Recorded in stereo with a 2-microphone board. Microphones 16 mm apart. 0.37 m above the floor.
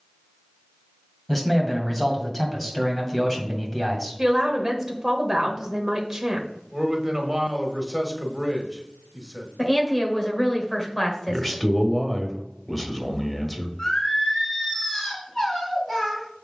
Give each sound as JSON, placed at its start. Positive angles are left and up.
{"t": 1.3, "sound": "a man speaking", "side_deg": 15, "distance_m": 2.0}
{"t": 4.2, "sound": "a woman speaking", "side_deg": -20, "distance_m": 1.1}
{"t": 6.7, "sound": "a man speaking", "side_deg": -25, "distance_m": 1.4}
{"t": 9.6, "sound": "a woman speaking", "side_deg": 25, "distance_m": 1.7}
{"t": 11.3, "sound": "a man speaking", "side_deg": 5, "distance_m": 1.4}
{"t": 13.8, "sound": "singing", "side_deg": 40, "distance_m": 3.5}